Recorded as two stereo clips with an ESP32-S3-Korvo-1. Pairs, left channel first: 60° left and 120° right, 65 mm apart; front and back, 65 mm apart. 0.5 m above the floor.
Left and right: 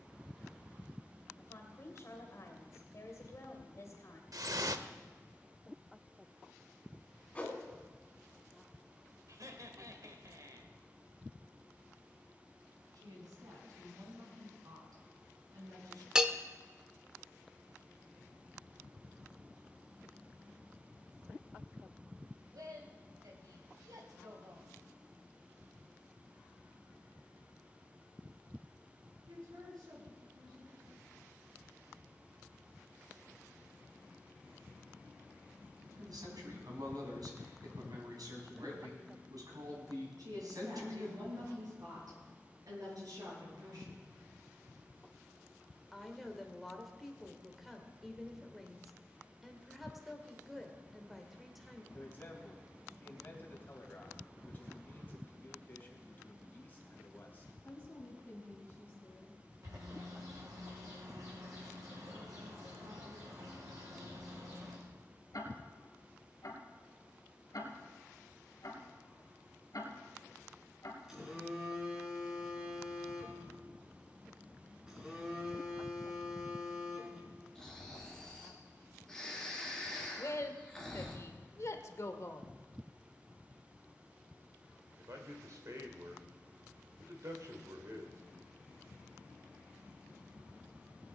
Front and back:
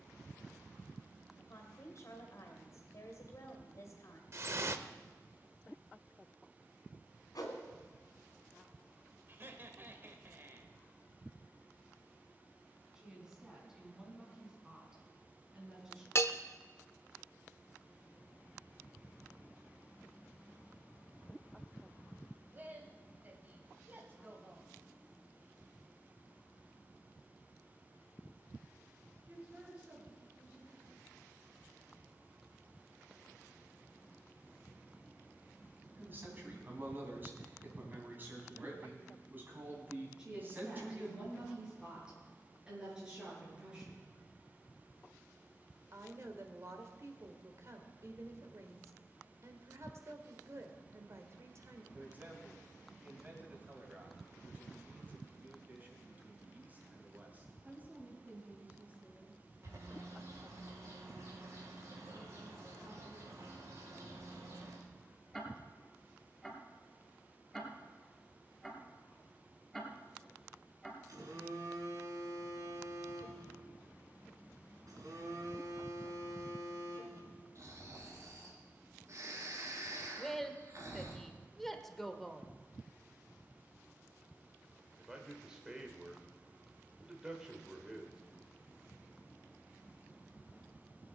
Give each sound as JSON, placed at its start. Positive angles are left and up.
{"t": 1.4, "sound": "a woman speaking", "azimuth_deg": 30, "distance_m": 2.5}
{"t": 4.3, "sound": "dripping", "azimuth_deg": -140, "distance_m": 0.7}
{"t": 7.3, "sound": "a whoosh", "azimuth_deg": -10, "distance_m": 2.5}
{"t": 9.3, "sound": "laughter", "azimuth_deg": -130, "distance_m": 1.7}
{"t": 12.9, "sound": "a woman speaking", "azimuth_deg": -100, "distance_m": 4.0}
{"t": 16.1, "sound": "a bell", "azimuth_deg": -45, "distance_m": 0.6}
{"t": 22.5, "sound": "a woman speaking", "azimuth_deg": -120, "distance_m": 3.0}
{"t": 29.3, "sound": "a man speaking", "azimuth_deg": -110, "distance_m": 6.0}
{"t": 36.0, "sound": "a man speaking", "azimuth_deg": -125, "distance_m": 4.0}
{"t": 40.2, "sound": "a woman speaking", "azimuth_deg": -105, "distance_m": 7.0}
{"t": 45.9, "sound": "a woman speaking", "azimuth_deg": 150, "distance_m": 1.7}
{"t": 51.9, "sound": "a man speaking", "azimuth_deg": 120, "distance_m": 3.0}
{"t": 57.6, "sound": "a woman speaking", "azimuth_deg": 115, "distance_m": 3.0}
{"t": 59.6, "sound": "a bird", "azimuth_deg": -140, "distance_m": 5.5}
{"t": 65.3, "sound": "ticking", "azimuth_deg": 85, "distance_m": 2.5}
{"t": 71.1, "sound": "a phone buzzing", "azimuth_deg": 160, "distance_m": 4.0}
{"t": 77.5, "sound": "snoring", "azimuth_deg": 140, "distance_m": 3.5}
{"t": 80.2, "sound": "a woman speaking", "azimuth_deg": 85, "distance_m": 1.2}
{"t": 85.0, "sound": "a man speaking", "azimuth_deg": -105, "distance_m": 2.0}